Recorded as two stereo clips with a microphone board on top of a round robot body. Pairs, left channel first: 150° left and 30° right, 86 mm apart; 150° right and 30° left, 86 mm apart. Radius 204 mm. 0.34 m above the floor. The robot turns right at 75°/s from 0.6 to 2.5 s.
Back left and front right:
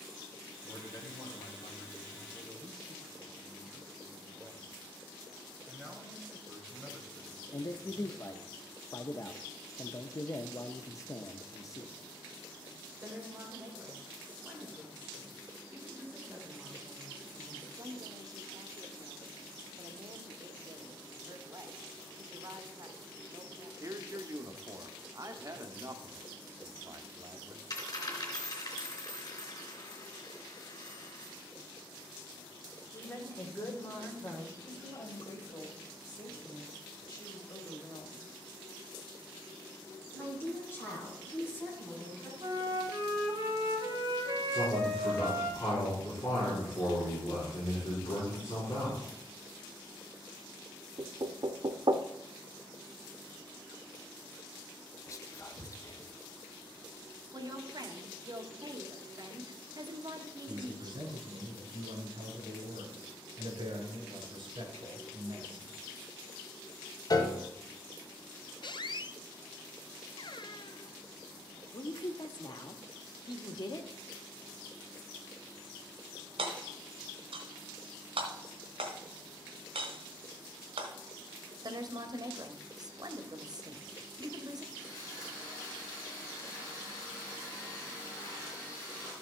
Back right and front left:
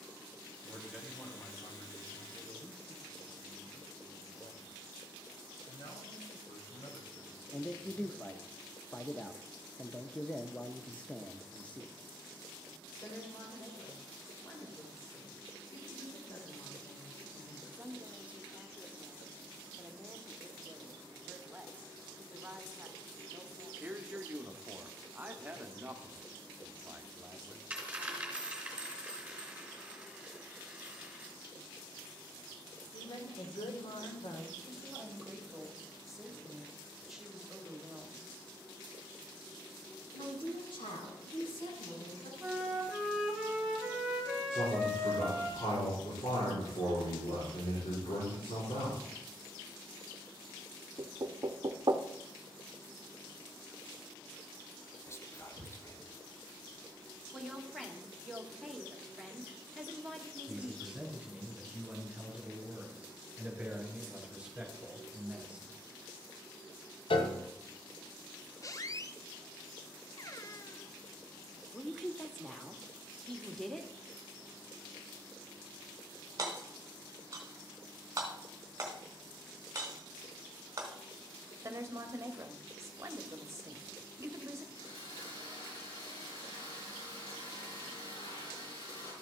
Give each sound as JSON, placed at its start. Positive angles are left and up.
{"t": 0.6, "sound": "a man speaking", "azimuth_deg": 95, "distance_m": 3.0}
{"t": 7.5, "sound": "a man speaking", "azimuth_deg": 145, "distance_m": 0.9}
{"t": 13.0, "sound": "a woman speaking", "azimuth_deg": -100, "distance_m": 2.0}
{"t": 17.7, "sound": "a woman speaking", "azimuth_deg": -35, "distance_m": 1.5}
{"t": 23.8, "sound": "a man speaking", "azimuth_deg": -25, "distance_m": 1.2}
{"t": 27.7, "sound": "a dropped coin", "azimuth_deg": 110, "distance_m": 2.5}
{"t": 32.9, "sound": "a woman speaking", "azimuth_deg": -155, "distance_m": 2.0}
{"t": 34.6, "sound": "a woman speaking", "azimuth_deg": 115, "distance_m": 2.5}
{"t": 40.1, "sound": "a woman speaking", "azimuth_deg": -150, "distance_m": 4.5}
{"t": 42.4, "sound": "a flute", "azimuth_deg": -65, "distance_m": 3.0}
{"t": 44.5, "sound": "a man speaking", "azimuth_deg": -165, "distance_m": 6.0}
{"t": 51.0, "sound": "knocking", "azimuth_deg": -5, "distance_m": 0.9}
{"t": 55.1, "sound": "whispering", "azimuth_deg": 170, "distance_m": 1.3}
{"t": 57.3, "sound": "a woman speaking", "azimuth_deg": -60, "distance_m": 1.9}
{"t": 60.5, "sound": "a man speaking", "azimuth_deg": -45, "distance_m": 4.0}
{"t": 67.1, "sound": "a piano", "azimuth_deg": -165, "distance_m": 0.9}
{"t": 68.6, "sound": "a squeak", "azimuth_deg": 165, "distance_m": 0.7}
{"t": 71.7, "sound": "a woman speaking", "azimuth_deg": 125, "distance_m": 1.4}
{"t": 76.4, "sound": "hammering", "azimuth_deg": -25, "distance_m": 1.3}
{"t": 81.6, "sound": "a woman speaking", "azimuth_deg": -20, "distance_m": 1.4}
{"t": 84.7, "sound": "sawing", "azimuth_deg": -155, "distance_m": 5.5}